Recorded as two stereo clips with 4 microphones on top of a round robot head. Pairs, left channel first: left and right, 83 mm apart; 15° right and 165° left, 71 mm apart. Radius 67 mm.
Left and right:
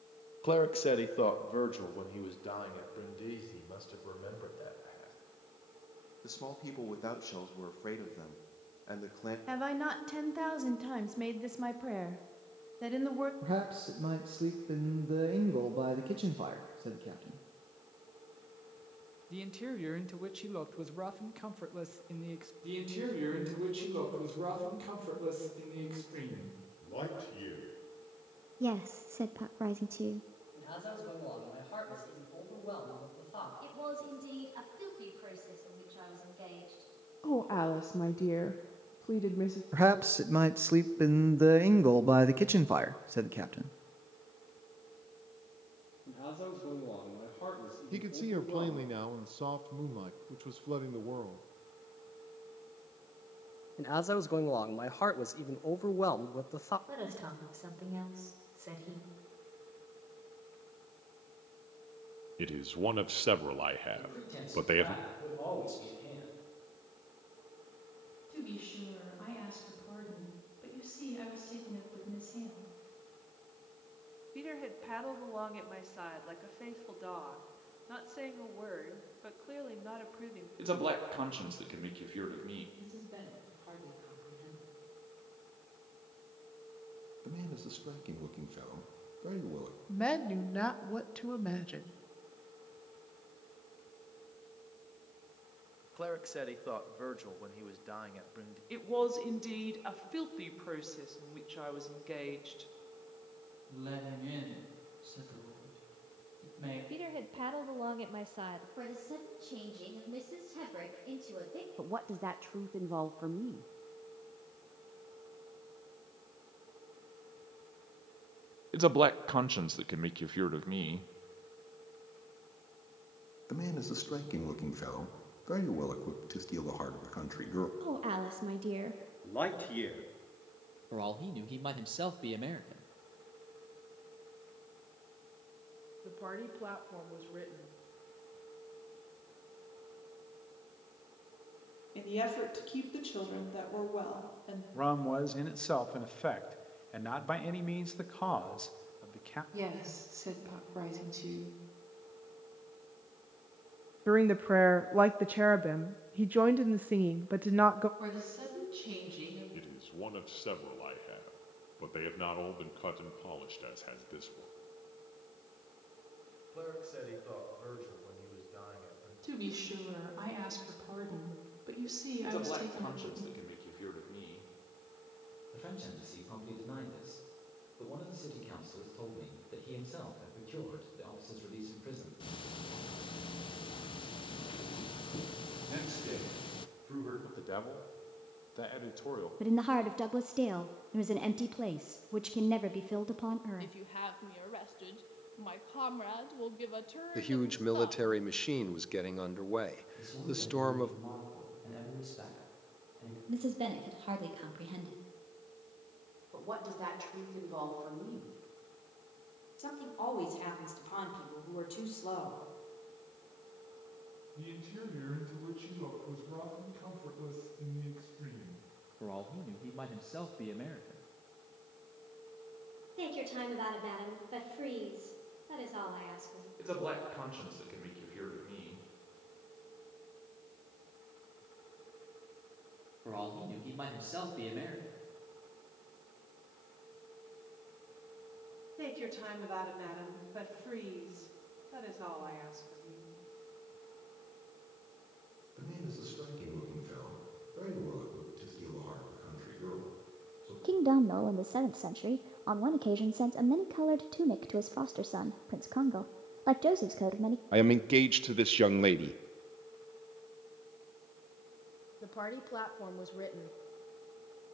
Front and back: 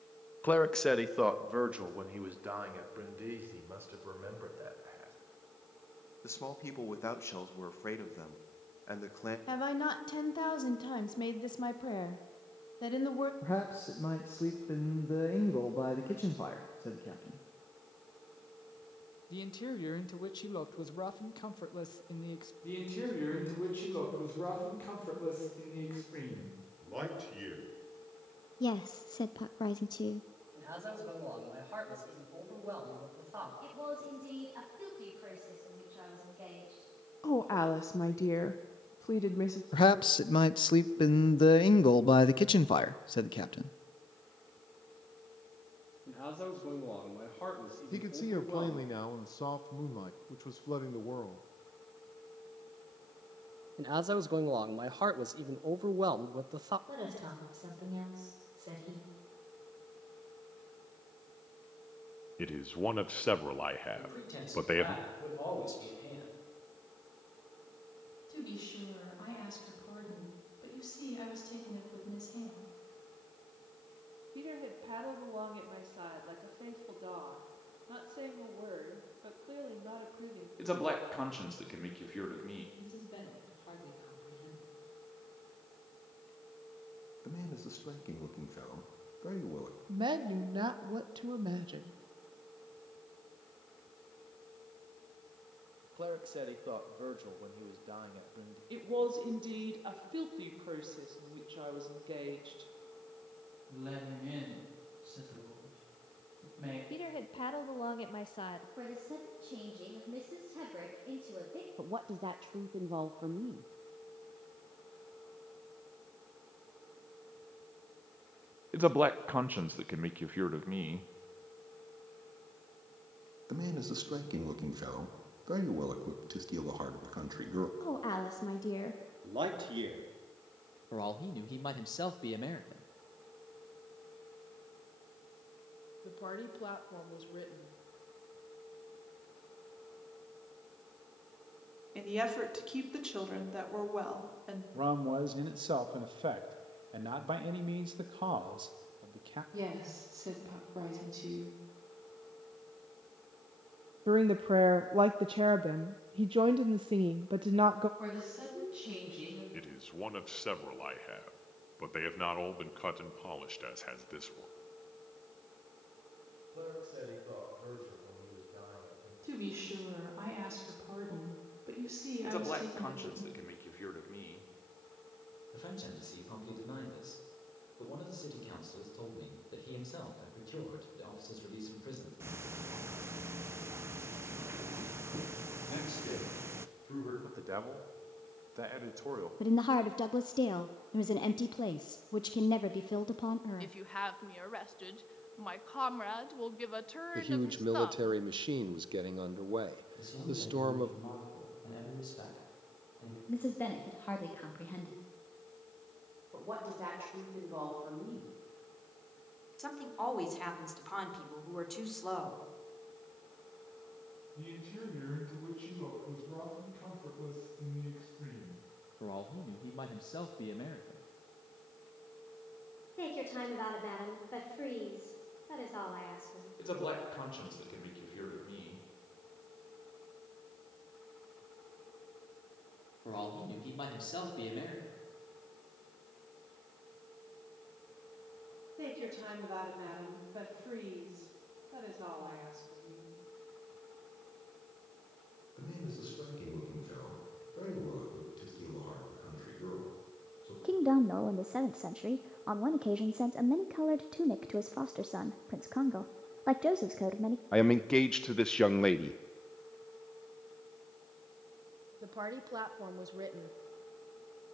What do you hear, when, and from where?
0.4 s a man speaking: 50° left, 1.1 m; by 5.1 s 110° left, 6 m
6.2 s a man speaking: 40° left, 2 m
9.5 s a woman speaking: 5° right, 1.9 m
13.4 s a man speaking: 75° right, 1.5 m
19.3 s a man speaking: 5° right, 1.2 m
22.6 s a man speaking: 80° right, 5 m
26.8 s a man speaking: 80° left, 5.5 m
28.6 s a woman speaking: 30° right, 0.8 m
30.6 s a man speaking: 105° left, 7 m
33.6 s a woman speaking: 120° right, 9.5 m
37.2 s a woman speaking: 30° left, 0.9 m
39.7 s a man speaking: 20° right, 0.6 m
46.1 s a man speaking: 60° left, 2.5 m
47.9 s a man speaking: 60° right, 0.9 m
53.8 s a man speaking: 145° left, 0.8 m
56.9 s a woman speaking: 150° right, 5.5 m
62.4 s a man speaking: 90° right, 0.8 m
63.9 s a man speaking: 25° left, 8.5 m
68.3 s a woman speaking: 15° left, 8 m
74.3 s a woman speaking: 175° right, 3.5 m
80.6 s a man speaking: 100° right, 3.5 m
82.8 s a woman speaking: 35° right, 4.5 m
87.2 s a man speaking: 70° right, 2 m
89.9 s a woman speaking: 170° left, 1.8 m
96.0 s a man speaking: 175° right, 1.7 m
98.7 s a woman speaking: 175° right, 3 m
103.7 s a woman speaking: 115° right, 8.5 m
106.9 s a woman speaking: 50° right, 1.3 m
108.8 s a woman speaking: 125° right, 3 m
111.8 s a woman speaking: 150° right, 0.6 m
118.7 s a man speaking: 120° right, 0.8 m
123.5 s a man speaking: 140° left, 2.5 m
127.8 s a woman speaking: 65° right, 1.6 m
129.2 s a man speaking: 160° left, 2.5 m
130.9 s a man speaking: 55° right, 1.3 m
136.0 s a woman speaking: 20° right, 2.5 m
141.9 s a woman speaking: 85° left, 4.5 m
144.7 s a man speaking: 170° left, 1.8 m
149.5 s a woman speaking: 145° right, 4.5 m
154.1 s a woman speaking: 160° right, 0.6 m
158.0 s a woman speaking: 115° right, 10 m
159.5 s a man speaking: 70° left, 1.7 m
166.5 s a man speaking: 165° right, 5.5 m
169.2 s a woman speaking: 135° right, 5 m
172.2 s a man speaking: 45° left, 3.5 m
175.5 s a man speaking: 15° left, 5.5 m
182.2 s ticking: 115° left, 1.0 m
185.7 s a man speaking: 35° right, 6.5 m
187.2 s a man speaking: 125° left, 2 m
189.4 s a woman speaking: 10° right, 0.9 m
193.6 s a woman speaking: 65° left, 1.4 m
197.2 s a man speaking: 175° left, 1.0 m
199.9 s a man speaking: straight ahead, 8 m
203.3 s a woman speaking: 80° right, 3.5 m
206.3 s a woman speaking: 125° right, 6.5 m
209.6 s a woman speaking: 75° left, 4.5 m
214.3 s a man speaking: 80° right, 9.5 m
219.0 s a man speaking: 5° left, 1.5 m
223.0 s a woman speaking: 80° right, 4.5 m
226.6 s a man speaking: 10° right, 4.5 m
233.1 s a man speaking: 20° right, 5 m
238.8 s a woman speaking: 140° right, 5.5 m
245.6 s a man speaking: 40° right, 7.5 m
250.6 s a woman speaking: 115° right, 0.7 m
257.5 s a man speaking: 95° right, 0.7 m
262.0 s a woman speaking: 135° left, 1.5 m